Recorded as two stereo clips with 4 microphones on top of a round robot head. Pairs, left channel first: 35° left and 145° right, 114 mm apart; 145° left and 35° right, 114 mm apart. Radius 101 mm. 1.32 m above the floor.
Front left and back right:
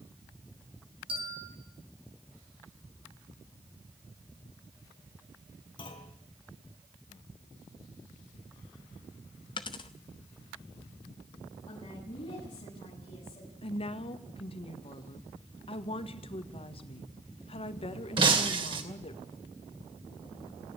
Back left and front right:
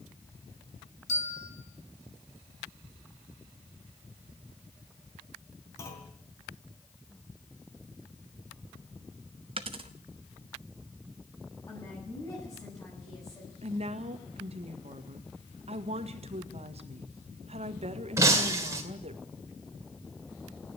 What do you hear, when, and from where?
1.1 s a bell: 170° left, 5 m
5.8 s a clunk: 80° left, 3.5 m
9.6 s a dropped coin: 5° right, 0.6 m
11.7 s a woman speaking: 75° left, 9 m
13.6 s a woman speaking: 5° right, 1.9 m
18.2 s breaking glass: 100° right, 2.5 m